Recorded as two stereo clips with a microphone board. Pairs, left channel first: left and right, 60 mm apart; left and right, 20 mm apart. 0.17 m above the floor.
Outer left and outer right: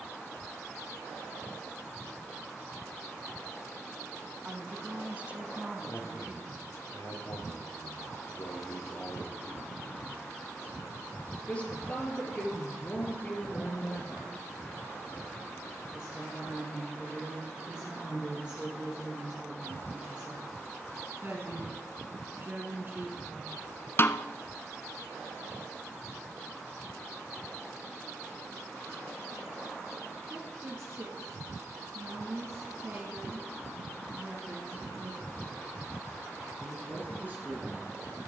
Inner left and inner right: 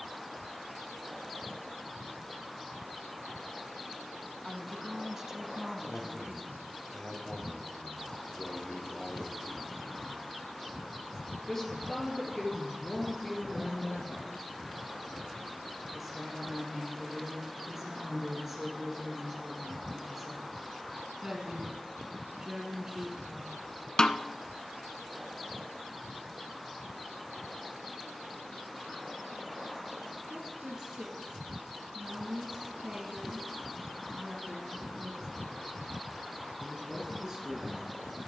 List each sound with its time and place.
4.4 s a woman speaking: 25° right (ahead or behind), 1.3 m
5.8 s a man speaking: 60° left (ahead or behind), 3.5 m
11.5 s a woman speaking: 20° left (ahead or behind), 4 m
15.9 s a woman speaking: 10° right (ahead or behind), 5 m
21.2 s a woman speaking: 40° right (ahead or behind), 1.8 m
24.0 s a snare drum: 40° left (ahead or behind), 0.5 m
30.3 s a woman speaking: 50° right (ahead or behind), 1.9 m
36.6 s a man speaking: 25° right (ahead or behind), 2.5 m